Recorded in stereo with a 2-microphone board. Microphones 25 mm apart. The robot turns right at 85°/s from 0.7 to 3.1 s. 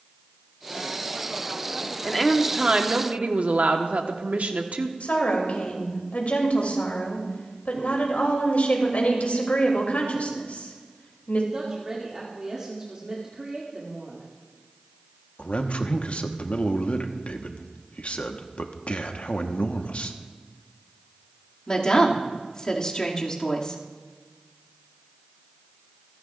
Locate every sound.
2.0 s a woman speaking: 160° left, 1.1 m; by 4.9 s 110° right, 1.1 m
5.0 s a woman speaking: 75° left (ahead or behind), 2.5 m
11.5 s a woman speaking: 25° right (ahead or behind), 2.0 m
15.4 s a man speaking: 55° left (ahead or behind), 1.0 m
21.7 s a woman speaking: 35° left (ahead or behind), 1.8 m